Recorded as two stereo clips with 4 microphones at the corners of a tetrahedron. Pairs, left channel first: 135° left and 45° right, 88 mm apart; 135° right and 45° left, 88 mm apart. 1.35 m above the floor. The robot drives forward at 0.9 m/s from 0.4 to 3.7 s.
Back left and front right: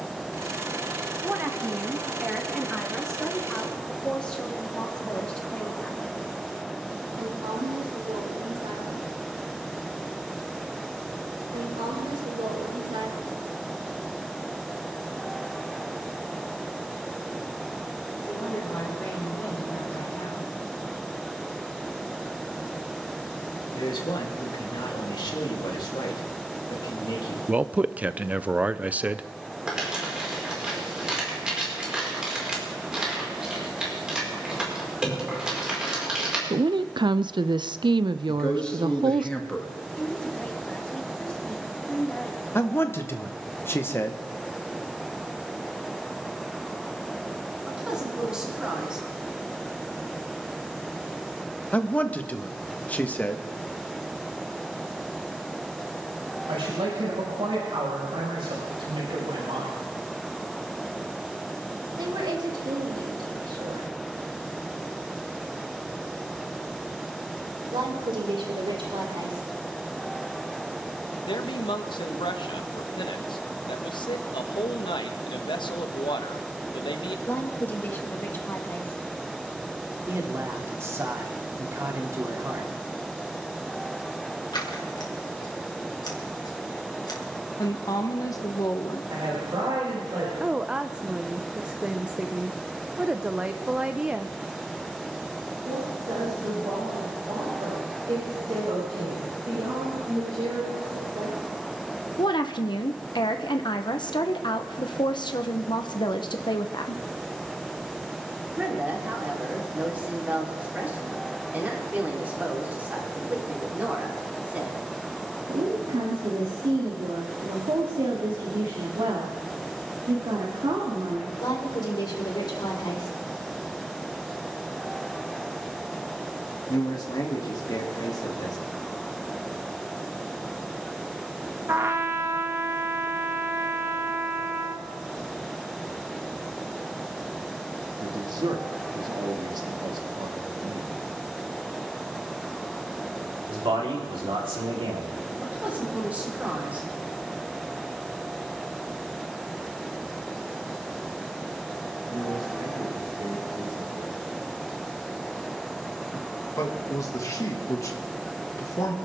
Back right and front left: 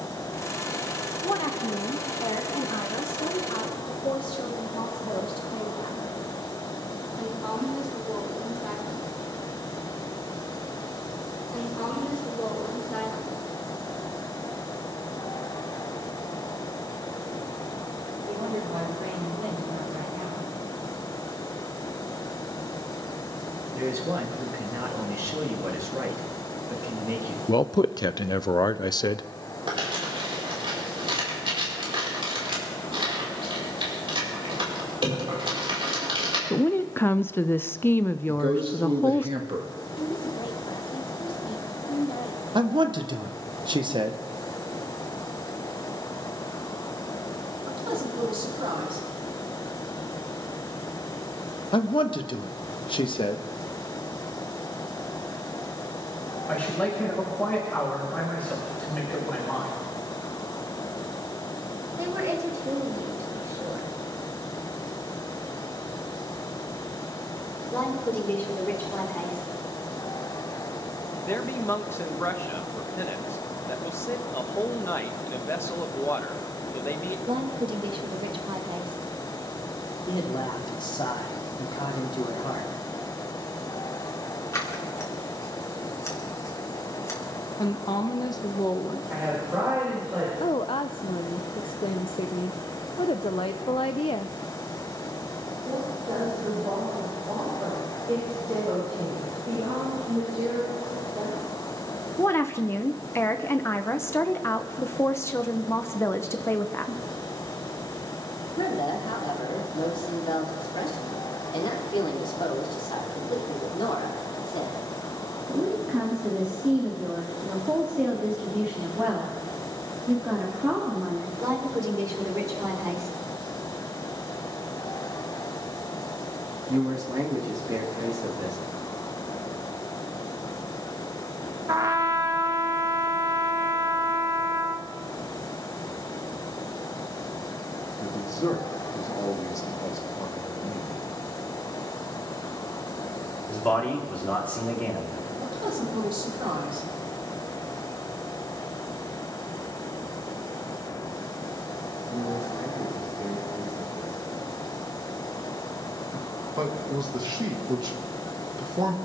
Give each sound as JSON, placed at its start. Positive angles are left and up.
{"t": 1.2, "sound": "a woman speaking", "azimuth_deg": -110, "distance_m": 2.0}
{"t": 7.2, "sound": "a woman speaking", "azimuth_deg": -40, "distance_m": 3.0}
{"t": 11.5, "sound": "a woman speaking", "azimuth_deg": -55, "distance_m": 6.0}
{"t": 18.3, "sound": "a woman speaking", "azimuth_deg": 65, "distance_m": 3.5}
{"t": 23.7, "sound": "a man speaking", "azimuth_deg": 100, "distance_m": 3.0}
{"t": 27.5, "sound": "a man speaking", "azimuth_deg": -115, "distance_m": 0.5}
{"t": 29.7, "sound": "crumpling", "azimuth_deg": 35, "distance_m": 5.0}
{"t": 36.5, "sound": "a woman speaking", "azimuth_deg": -75, "distance_m": 0.5}
{"t": 38.3, "sound": "a man speaking", "azimuth_deg": 55, "distance_m": 2.0}
{"t": 39.9, "sound": "a woman speaking", "azimuth_deg": -150, "distance_m": 2.5}
{"t": 42.5, "sound": "a man speaking", "azimuth_deg": 70, "distance_m": 1.2}
{"t": 47.7, "sound": "a woman speaking", "azimuth_deg": 35, "distance_m": 3.5}
{"t": 51.7, "sound": "a man speaking", "azimuth_deg": -150, "distance_m": 1.3}
{"t": 56.5, "sound": "a man speaking", "azimuth_deg": -60, "distance_m": 5.0}
{"t": 62.0, "sound": "a woman speaking", "azimuth_deg": -10, "distance_m": 3.0}
{"t": 67.7, "sound": "a woman speaking", "azimuth_deg": -70, "distance_m": 5.0}
{"t": 71.2, "sound": "a man speaking", "azimuth_deg": 165, "distance_m": 1.3}
{"t": 77.3, "sound": "a woman speaking", "azimuth_deg": 65, "distance_m": 1.9}
{"t": 80.1, "sound": "a man speaking", "azimuth_deg": -105, "distance_m": 2.5}
{"t": 84.5, "sound": "scissors", "azimuth_deg": 170, "distance_m": 3.5}
{"t": 87.6, "sound": "a woman speaking", "azimuth_deg": -175, "distance_m": 1.0}
{"t": 89.1, "sound": "a man speaking", "azimuth_deg": -20, "distance_m": 7.0}
{"t": 90.4, "sound": "a woman speaking", "azimuth_deg": -125, "distance_m": 0.6}
{"t": 95.7, "sound": "a woman speaking", "azimuth_deg": -10, "distance_m": 8.0}
{"t": 102.2, "sound": "a woman speaking", "azimuth_deg": 165, "distance_m": 1.0}
{"t": 108.5, "sound": "a woman speaking", "azimuth_deg": -115, "distance_m": 3.5}
{"t": 115.5, "sound": "a woman speaking", "azimuth_deg": -20, "distance_m": 2.5}
{"t": 121.4, "sound": "a woman speaking", "azimuth_deg": 95, "distance_m": 5.0}
{"t": 126.7, "sound": "a man speaking", "azimuth_deg": 90, "distance_m": 3.0}
{"t": 131.7, "sound": "a trumpet", "azimuth_deg": 10, "distance_m": 0.8}
{"t": 138.0, "sound": "a man speaking", "azimuth_deg": -85, "distance_m": 2.0}
{"t": 143.5, "sound": "a man speaking", "azimuth_deg": -60, "distance_m": 4.0}
{"t": 145.4, "sound": "a woman speaking", "azimuth_deg": 25, "distance_m": 4.0}
{"t": 152.1, "sound": "a man speaking", "azimuth_deg": -5, "distance_m": 4.0}
{"t": 156.1, "sound": "a man speaking", "azimuth_deg": 80, "distance_m": 1.9}